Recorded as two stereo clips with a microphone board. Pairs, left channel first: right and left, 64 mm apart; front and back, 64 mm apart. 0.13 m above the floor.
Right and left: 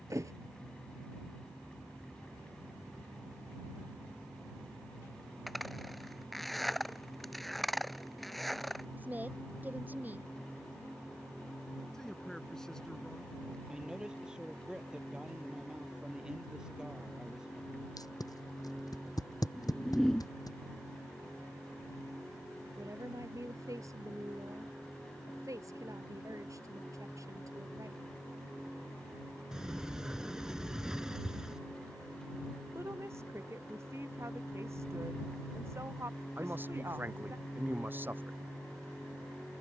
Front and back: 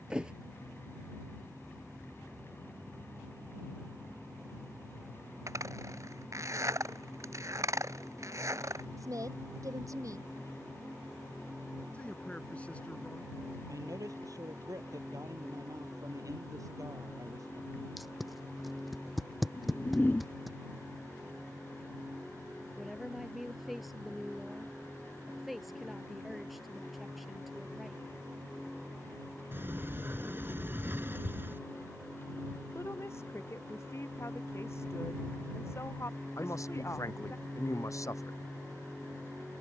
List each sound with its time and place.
0.1 s a thud: 105° left
5.5 s a zipper: straight behind
9.0 s a woman speaking: 150° left
11.9 s a man speaking: 25° right
13.7 s a man speaking: 165° left
18.0 s tape being pulled: 90° right
19.5 s a whoosh: 15° right
22.8 s a woman speaking: 90° left
29.5 s a sliding door: 165° left
32.8 s a woman speaking: 45° left
36.4 s a man speaking: 30° left